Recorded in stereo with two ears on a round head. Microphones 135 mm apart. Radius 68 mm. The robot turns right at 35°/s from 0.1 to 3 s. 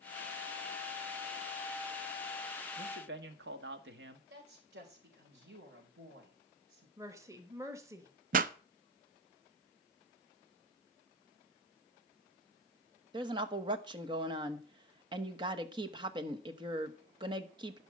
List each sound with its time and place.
2.8 s a man speaking: 80° right, 1.6 m; by 4.2 s 85° right, 1.6 m
4.3 s a woman speaking: 75° right (ahead or behind), 4.5 m
7.0 s a woman speaking: 20° right (ahead or behind), 1.2 m
8.3 s a pop: 60° right (ahead or behind), 0.6 m
13.1 s a woman speaking: 35° right (ahead or behind), 1.2 m